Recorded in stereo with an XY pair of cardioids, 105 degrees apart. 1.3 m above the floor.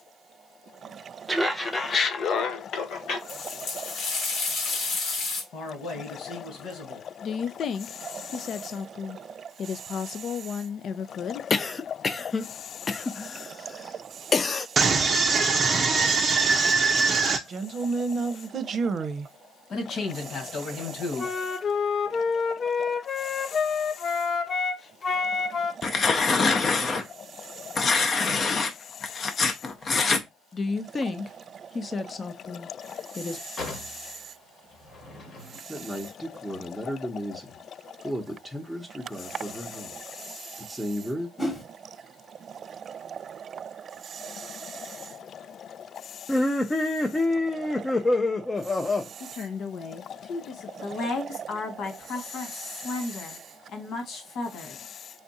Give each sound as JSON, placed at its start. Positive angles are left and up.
{"t": 1.3, "sound": "laughter", "azimuth_deg": -15, "distance_m": 0.6}
{"t": 3.3, "sound": "a running tap", "azimuth_deg": 65, "distance_m": 1.3}
{"t": 5.5, "sound": "a man speaking", "azimuth_deg": 70, "distance_m": 1.8}
{"t": 7.2, "sound": "a woman speaking", "azimuth_deg": 55, "distance_m": 0.5}
{"t": 11.5, "sound": "a cough", "azimuth_deg": 30, "distance_m": 0.6}
{"t": 14.8, "sound": "a scream", "azimuth_deg": -45, "distance_m": 0.5}
{"t": 17.5, "sound": "a woman speaking", "azimuth_deg": -50, "distance_m": 0.7}
{"t": 19.7, "sound": "a man speaking", "azimuth_deg": 60, "distance_m": 1.5}
{"t": 21.2, "sound": "a flute", "azimuth_deg": 40, "distance_m": 0.6}
{"t": 25.8, "sound": "tearing paper", "azimuth_deg": 40, "distance_m": 0.7}
{"t": 30.5, "sound": "a woman speaking", "azimuth_deg": 30, "distance_m": 0.7}
{"t": 33.6, "sound": "a drawer", "azimuth_deg": 50, "distance_m": 1.3}
{"t": 35.7, "sound": "a man speaking", "azimuth_deg": 5, "distance_m": 0.9}
{"t": 41.4, "sound": "a whoosh", "azimuth_deg": 15, "distance_m": 1.2}
{"t": 46.3, "sound": "laughter", "azimuth_deg": 15, "distance_m": 0.6}
{"t": 49.2, "sound": "a woman speaking", "azimuth_deg": 65, "distance_m": 0.7}
{"t": 50.8, "sound": "a woman speaking", "azimuth_deg": 65, "distance_m": 1.7}